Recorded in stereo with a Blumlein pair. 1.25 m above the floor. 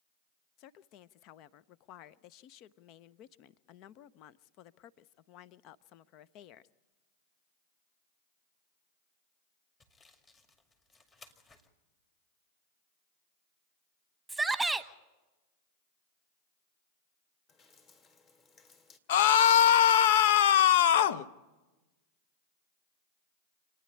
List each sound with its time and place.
0.6 s a woman speaking: 40° left, 0.6 m
9.8 s sawing: 20° left, 2.5 m
14.3 s a shout: 5° right, 1.2 m
17.5 s dripping: 30° left, 2.5 m
19.1 s a scream: 55° left, 0.8 m